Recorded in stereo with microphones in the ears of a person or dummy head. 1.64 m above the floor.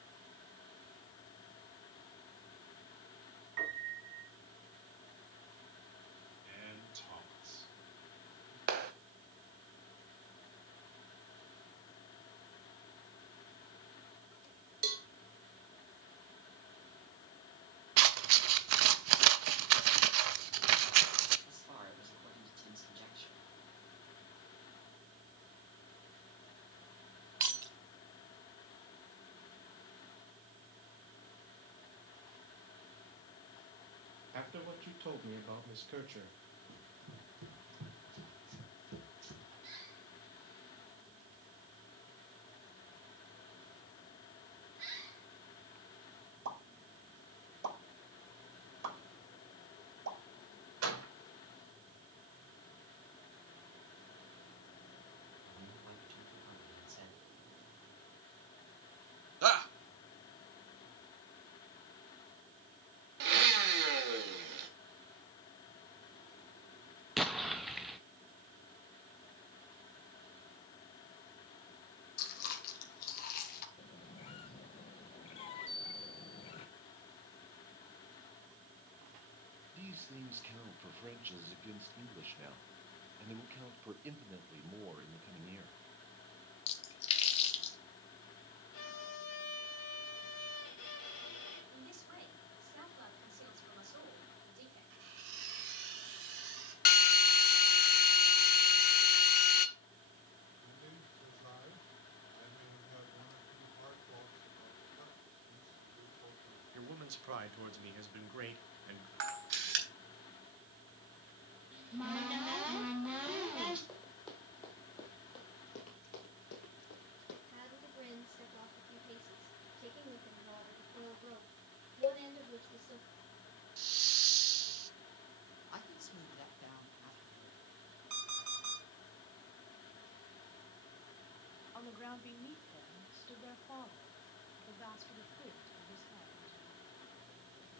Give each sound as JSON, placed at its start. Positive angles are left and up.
{"t": 3.6, "sound": "a piano", "side_deg": -55, "distance_m": 3.0}
{"t": 6.5, "sound": "a man speaking", "side_deg": -65, "distance_m": 3.5}
{"t": 8.7, "sound": "a clap", "side_deg": -45, "distance_m": 0.9}
{"t": 14.8, "sound": "a cowbell", "side_deg": -45, "distance_m": 1.1}
{"t": 18.0, "sound": "scissors", "side_deg": -75, "distance_m": 0.6}
{"t": 21.5, "sound": "a man speaking", "side_deg": -25, "distance_m": 3.0}
{"t": 27.4, "sound": "breaking glass", "side_deg": -15, "distance_m": 5.0}
{"t": 34.3, "sound": "a man speaking", "side_deg": -55, "distance_m": 1.8}
{"t": 36.7, "sound": "running footsteps", "side_deg": -60, "distance_m": 4.0}
{"t": 39.6, "sound": "a bird", "side_deg": -65, "distance_m": 5.5}
{"t": 46.5, "sound": "a pop", "side_deg": -80, "distance_m": 5.5}
{"t": 50.8, "sound": "a door slam", "side_deg": -80, "distance_m": 5.5}
{"t": 55.5, "sound": "a man speaking", "side_deg": -80, "distance_m": 6.5}
{"t": 59.4, "sound": "a shout", "side_deg": -75, "distance_m": 0.8}
{"t": 63.2, "sound": "a blender", "side_deg": -55, "distance_m": 2.0}
{"t": 67.2, "sound": "an explosion", "side_deg": 5, "distance_m": 0.6}
{"t": 72.2, "sound": "chewing", "side_deg": 50, "distance_m": 1.7}
{"t": 73.8, "sound": "a squeak", "side_deg": 30, "distance_m": 0.9}
{"t": 75.7, "sound": "a bell", "side_deg": -40, "distance_m": 4.5}
{"t": 79.7, "sound": "a man speaking", "side_deg": -10, "distance_m": 1.1}
{"t": 86.7, "sound": "a splash", "side_deg": 30, "distance_m": 1.4}
{"t": 88.7, "sound": "a violin", "side_deg": 70, "distance_m": 3.0}
{"t": 91.7, "sound": "a man speaking", "side_deg": -75, "distance_m": 6.5}
{"t": 94.9, "sound": "cutlery clinking", "side_deg": -55, "distance_m": 1.5}
{"t": 96.8, "sound": "a drill", "side_deg": 40, "distance_m": 0.6}
{"t": 100.6, "sound": "a man speaking", "side_deg": -60, "distance_m": 5.5}
{"t": 106.7, "sound": "a man speaking", "side_deg": -65, "distance_m": 1.4}
{"t": 109.2, "sound": "a camera shutter", "side_deg": -65, "distance_m": 4.0}
{"t": 111.7, "sound": "a cupboard door", "side_deg": -10, "distance_m": 2.0}
{"t": 113.9, "sound": "running footsteps", "side_deg": 0, "distance_m": 4.0}
{"t": 117.5, "sound": "a woman speaking", "side_deg": -30, "distance_m": 2.0}
{"t": 122.0, "sound": "a cowbell", "side_deg": 30, "distance_m": 0.5}
{"t": 123.8, "sound": "a hiss", "side_deg": -70, "distance_m": 0.6}
{"t": 125.7, "sound": "a woman speaking", "side_deg": 65, "distance_m": 1.8}
{"t": 128.1, "sound": "an alarm clock", "side_deg": -75, "distance_m": 5.5}
{"t": 131.7, "sound": "a woman speaking", "side_deg": 15, "distance_m": 1.5}